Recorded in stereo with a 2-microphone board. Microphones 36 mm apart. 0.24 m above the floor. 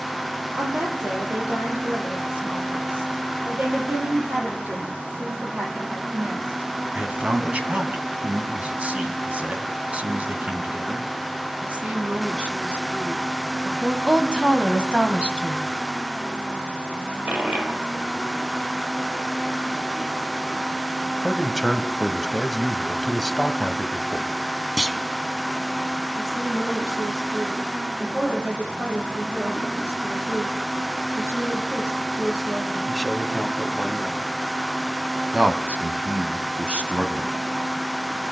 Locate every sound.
0.6 s a woman speaking: 60° right (ahead or behind), 6.5 m
6.9 s a man speaking: 35° right (ahead or behind), 2 m
11.6 s a woman speaking: 35° right (ahead or behind), 1.9 m
14.1 s a woman speaking: 35° right (ahead or behind), 1.3 m
17.3 s a dropped coin: 50° right (ahead or behind), 1.4 m
21.2 s a man speaking: 20° left (ahead or behind), 1.4 m
24.8 s a clunk: 5° left (ahead or behind), 0.6 m
26.2 s a woman speaking: 65° right (ahead or behind), 7 m
32.9 s a man speaking: 10° right (ahead or behind), 2.0 m
35.3 s a man speaking: 35° right (ahead or behind), 1.5 m